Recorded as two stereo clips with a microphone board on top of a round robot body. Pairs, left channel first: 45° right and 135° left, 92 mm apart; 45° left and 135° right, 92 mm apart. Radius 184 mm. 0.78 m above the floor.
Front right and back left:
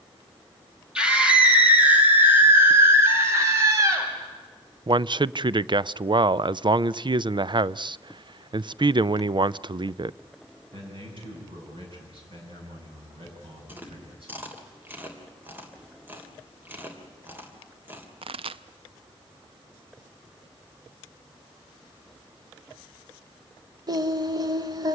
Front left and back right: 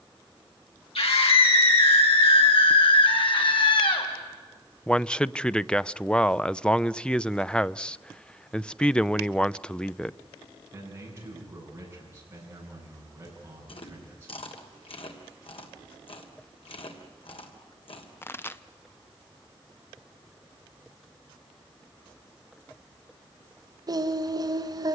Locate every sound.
0.9 s a scream: 55° left, 5.5 m; by 4.1 s 80° left, 6 m
4.9 s a man speaking: 125° left, 0.6 m
10.7 s a man speaking: 160° left, 8.5 m
13.7 s chewing: 65° left, 3 m
18.2 s a pop: 110° left, 0.6 m
23.9 s singing: straight behind, 2 m